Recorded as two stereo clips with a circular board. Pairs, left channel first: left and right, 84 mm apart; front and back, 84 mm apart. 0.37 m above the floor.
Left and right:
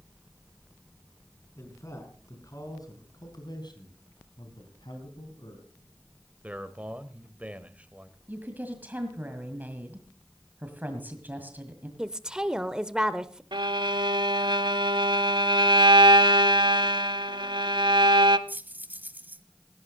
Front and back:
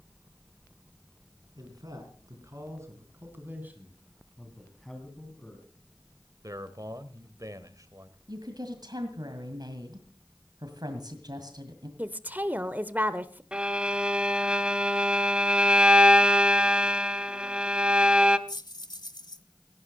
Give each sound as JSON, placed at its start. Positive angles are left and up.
{"t": 1.6, "sound": "a man speaking", "azimuth_deg": 145, "distance_m": 5.0}
{"t": 6.4, "sound": "a man speaking", "azimuth_deg": -155, "distance_m": 1.2}
{"t": 8.3, "sound": "a woman speaking", "azimuth_deg": -155, "distance_m": 1.9}
{"t": 12.0, "sound": "a woman speaking", "azimuth_deg": -155, "distance_m": 0.8}
{"t": 13.5, "sound": "a violin", "azimuth_deg": -100, "distance_m": 0.8}
{"t": 18.5, "sound": "keys jangling", "azimuth_deg": -25, "distance_m": 1.2}